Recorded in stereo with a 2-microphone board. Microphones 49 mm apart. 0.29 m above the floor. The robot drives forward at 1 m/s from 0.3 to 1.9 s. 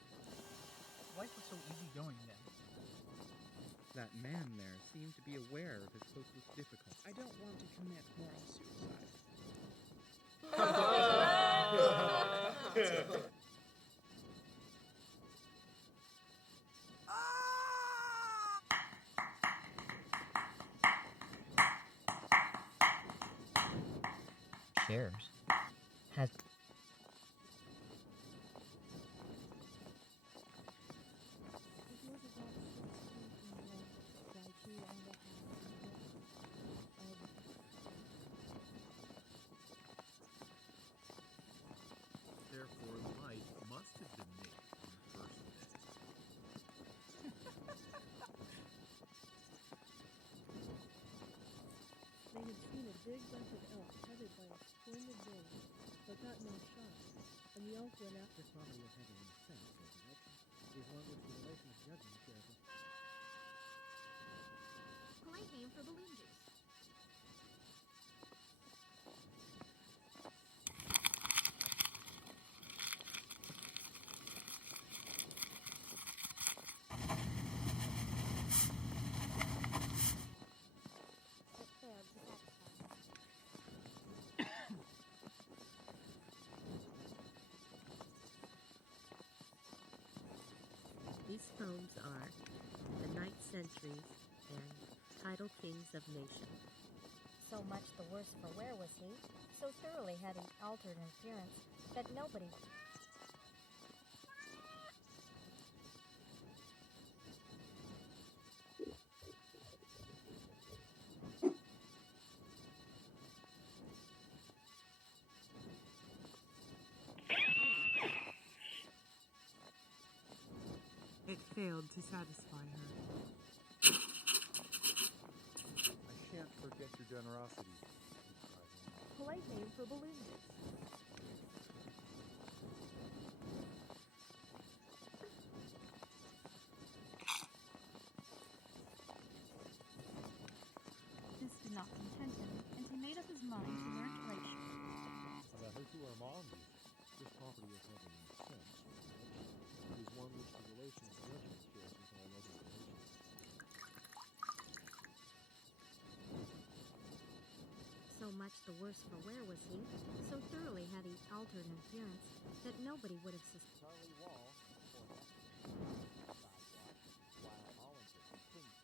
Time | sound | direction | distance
1.1 | a man speaking | 25° left (ahead or behind) | ?
3.9 | a man speaking | 30° left (ahead or behind) | ?
7.0 | a woman speaking | 15° right (ahead or behind) | ?
10.4 | laughter | 15° right (ahead or behind) | ?
17.1 | a scream | 65° right (ahead or behind) | ?
18.7 | a clap | 50° right (ahead or behind) | ?
24.8 | a man speaking | 25° right (ahead or behind) | ?
26.4 | breaking glass | 20° left (ahead or behind) | ?
31.9 | a woman speaking | 45° right (ahead or behind) | ?
42.5 | a man speaking | 45° left (ahead or behind) | ?
47.2 | a giggle | 50° right (ahead or behind) | ?
52.3 | a woman speaking | 35° right (ahead or behind) | ?
58.4 | a man speaking | 65° right (ahead or behind) | ?
62.7 | a trumpet | 25° left (ahead or behind) | ?
65.2 | a woman speaking | 5° right (ahead or behind) | ?
70.7 | crumpling | 35° right (ahead or behind) | ?
76.9 | writing | 20° left (ahead or behind) | ?
81.6 | a woman speaking | centre (ahead or behind) | ?
84.4 | a cough | 20° left (ahead or behind) | ?
91.3 | a woman speaking | 45° right (ahead or behind) | ?
97.4 | a woman speaking | 30° right (ahead or behind) | ?
102.7 | a cat meowing | 10° left (ahead or behind) | ?
108.8 | scissors | 15° left (ahead or behind) | ?
111.4 | a whoosh | 25° right (ahead or behind) | ?
117.2 | a scream | 15° left (ahead or behind) | ?
121.3 | a woman speaking | 50° right (ahead or behind) | ?
123.8 | writing | 35° right (ahead or behind) | ?
126.1 | a man speaking | 80° right | ?
129.2 | a woman speaking | 55° right (ahead or behind) | ?
135.2 | tapping | 10° left (ahead or behind) | ?
137.2 | chewing | 10° right (ahead or behind) | ?
141.4 | a woman speaking | 45° left (ahead or behind) | ?
143.6 | singing | 15° left (ahead or behind) | ?
145.5 | a man speaking | 60° right (ahead or behind) | ?
147.2 | a man speaking | 5° left (ahead or behind) | ?
153.4 | dripping | 45° right (ahead or behind) | ?
158.1 | a woman speaking | 20° right (ahead or behind) | ?
163.8 | a man speaking | 45° right (ahead or behind) | ?